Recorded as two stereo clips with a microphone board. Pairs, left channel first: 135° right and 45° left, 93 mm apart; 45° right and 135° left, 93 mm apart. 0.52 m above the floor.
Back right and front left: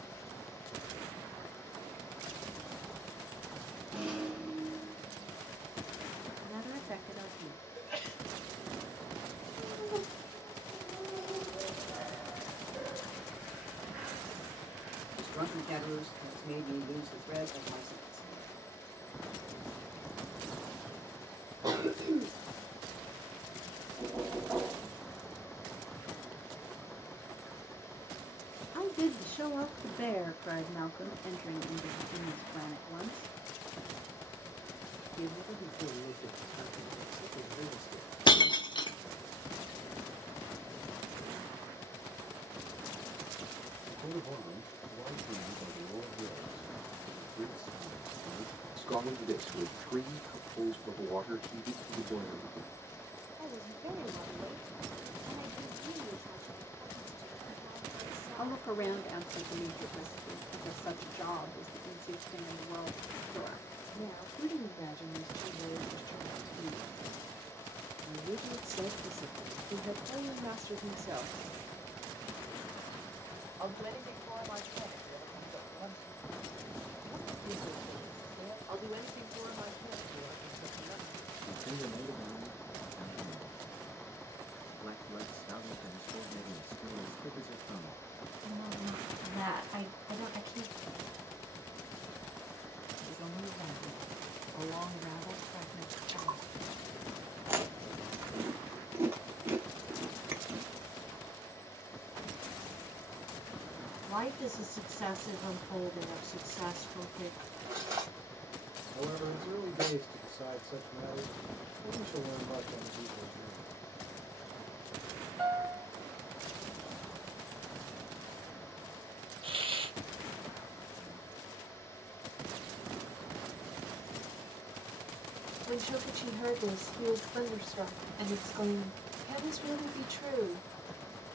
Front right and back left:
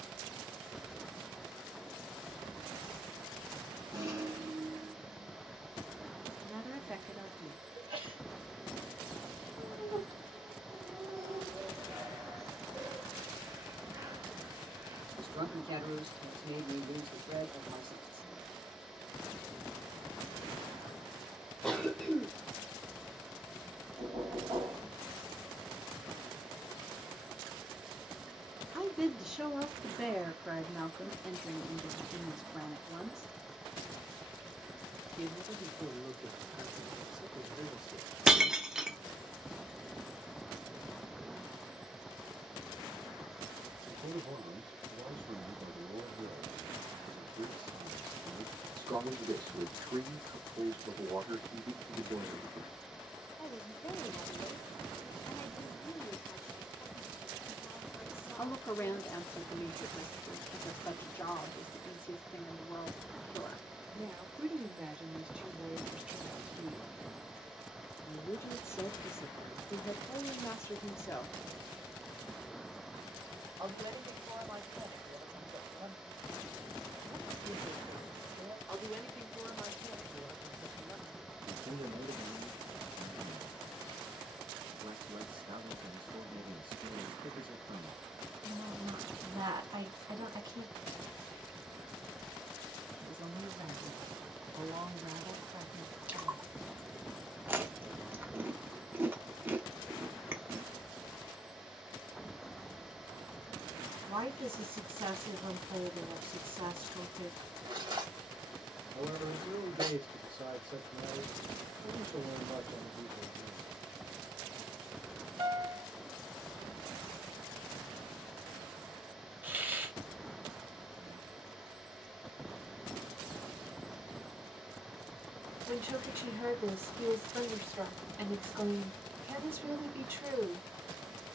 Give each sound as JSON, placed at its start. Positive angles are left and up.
{"t": 3.9, "sound": "a rattle", "azimuth_deg": 115, "distance_m": 1.5}
{"t": 6.4, "sound": "a woman speaking", "azimuth_deg": 70, "distance_m": 0.9}
{"t": 7.7, "sound": "a sneeze", "azimuth_deg": 140, "distance_m": 2.5}
{"t": 9.6, "sound": "laughter", "azimuth_deg": 120, "distance_m": 1.3}
{"t": 15.2, "sound": "a man speaking", "azimuth_deg": 125, "distance_m": 2.0}
{"t": 21.6, "sound": "a cough", "azimuth_deg": 35, "distance_m": 1.1}
{"t": 24.0, "sound": "knocking", "azimuth_deg": 120, "distance_m": 1.9}
{"t": 28.7, "sound": "a woman speaking", "azimuth_deg": -150, "distance_m": 1.0}
{"t": 35.2, "sound": "a man speaking", "azimuth_deg": -145, "distance_m": 0.9}
{"t": 38.3, "sound": "breaking glass", "azimuth_deg": -145, "distance_m": 0.5}
{"t": 43.9, "sound": "a man speaking", "azimuth_deg": 120, "distance_m": 2.0}
{"t": 48.8, "sound": "a man speaking", "azimuth_deg": 125, "distance_m": 1.8}
{"t": 53.4, "sound": "a woman speaking", "azimuth_deg": 5, "distance_m": 1.0}
{"t": 58.4, "sound": "a woman speaking", "azimuth_deg": -95, "distance_m": 0.9}
{"t": 64.0, "sound": "a woman speaking", "azimuth_deg": -150, "distance_m": 0.9}
{"t": 68.0, "sound": "a woman speaking", "azimuth_deg": 5, "distance_m": 0.9}
{"t": 73.6, "sound": "a woman speaking", "azimuth_deg": 105, "distance_m": 2.0}
{"t": 78.7, "sound": "a woman speaking", "azimuth_deg": 35, "distance_m": 1.2}
{"t": 81.5, "sound": "a man speaking", "azimuth_deg": 150, "distance_m": 1.9}
{"t": 88.4, "sound": "a woman speaking", "azimuth_deg": 100, "distance_m": 2.0}
{"t": 93.0, "sound": "a woman speaking", "azimuth_deg": 155, "distance_m": 1.7}
{"t": 96.1, "sound": "a splash", "azimuth_deg": 65, "distance_m": 1.3}
{"t": 97.5, "sound": "chewing", "azimuth_deg": 85, "distance_m": 0.8}
{"t": 104.1, "sound": "a woman speaking", "azimuth_deg": 140, "distance_m": 2.5}
{"t": 107.4, "sound": "cutlery clinking", "azimuth_deg": 105, "distance_m": 1.9}
{"t": 108.9, "sound": "a man speaking", "azimuth_deg": 105, "distance_m": 1.5}
{"t": 115.4, "sound": "a piano", "azimuth_deg": 130, "distance_m": 2.5}
{"t": 119.4, "sound": "a hiss", "azimuth_deg": 65, "distance_m": 0.7}
{"t": 125.7, "sound": "a woman speaking", "azimuth_deg": 80, "distance_m": 1.6}